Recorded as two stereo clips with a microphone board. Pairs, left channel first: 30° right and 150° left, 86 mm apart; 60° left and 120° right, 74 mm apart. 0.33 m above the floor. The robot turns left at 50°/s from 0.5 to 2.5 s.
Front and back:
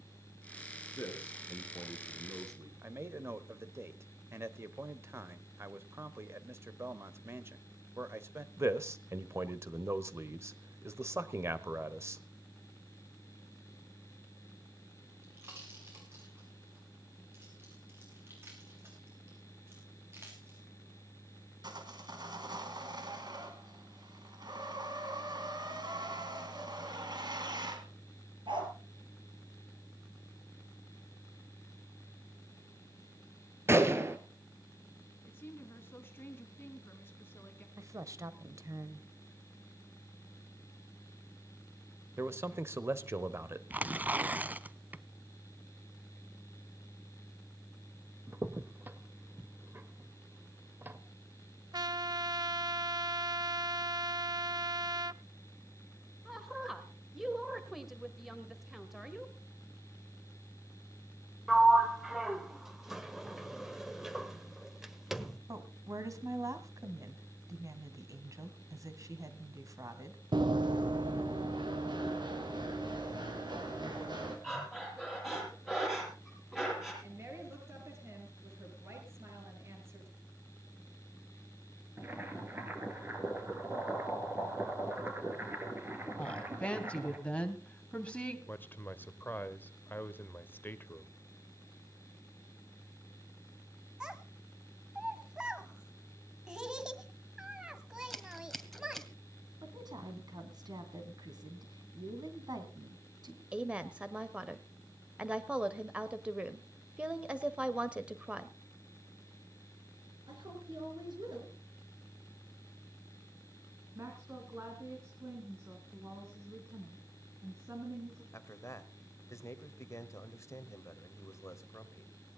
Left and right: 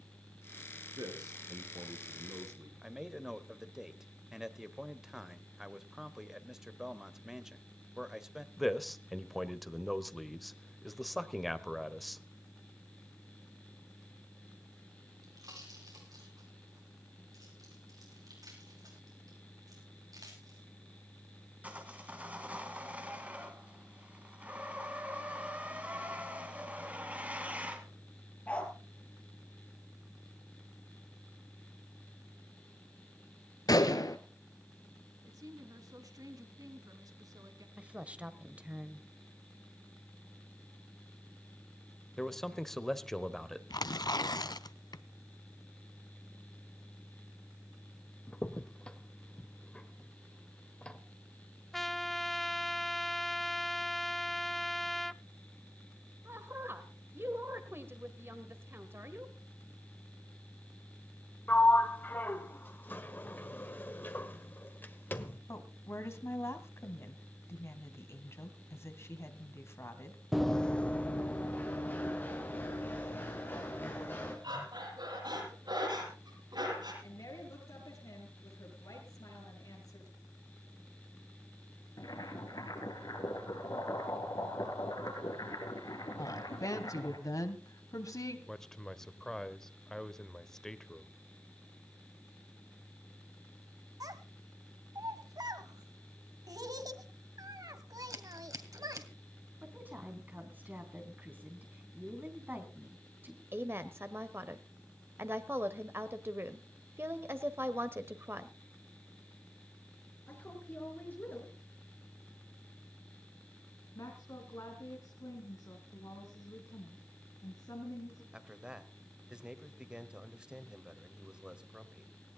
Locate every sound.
0.9 s a man speaking: 85° right, 4.5 m; by 2.7 s 160° right, 4.5 m
2.8 s a man speaking: 165° left, 1.0 m
8.6 s a man speaking: 150° left, 1.1 m
15.2 s a pop: 150° right, 7.5 m
21.6 s sawing: 175° left, 2.5 m
28.5 s a dog barking: 135° left, 3.5 m
33.7 s a gunshot: 90° left, 1.2 m
35.2 s a woman speaking: 90° right, 3 m
37.8 s a woman speaking: straight behind, 1.1 m
42.2 s a man speaking: 145° left, 1.0 m
43.7 s tearing paper: 80° left, 0.6 m
48.3 s a crack: 120° left, 1.1 m
51.7 s a trumpet: 150° left, 0.5 m
56.2 s a woman speaking: 125° right, 1.7 m
61.5 s a sliding door: 70° left, 1.3 m
65.5 s a woman speaking: 110° left, 2.5 m
70.3 s running footsteps: 155° left, 0.5 m; by 74.3 s 120° left, 6 m
74.4 s breathing: 120° right, 9.5 m
77.0 s a woman speaking: 95° left, 7.5 m
82.0 s boiling: 85° left, 3 m
86.2 s a woman speaking: 45° left, 2.5 m
88.5 s a man speaking: 15° right, 1.1 m
94.0 s a child speaking: 130° right, 1.8 m
98.1 s scissors: 115° right, 2.5 m
99.6 s a woman speaking: straight behind, 3.5 m
103.5 s a woman speaking: 145° right, 1.1 m
110.3 s a woman speaking: 125° left, 5.5 m
114.0 s a woman speaking: 95° left, 3.5 m
118.3 s a man speaking: 50° right, 1.4 m